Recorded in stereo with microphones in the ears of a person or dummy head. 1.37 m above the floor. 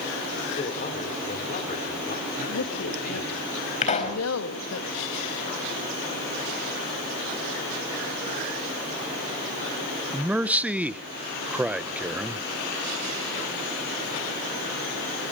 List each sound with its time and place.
0.5 s a man speaking: 35° left (ahead or behind), 4.5 m; by 3.4 s 55° left (ahead or behind), 3 m
2.5 s a woman speaking: 80° left, 2.5 m
3.8 s a pop: 35° left (ahead or behind), 4 m
10.1 s a man speaking: 5° right (ahead or behind), 0.9 m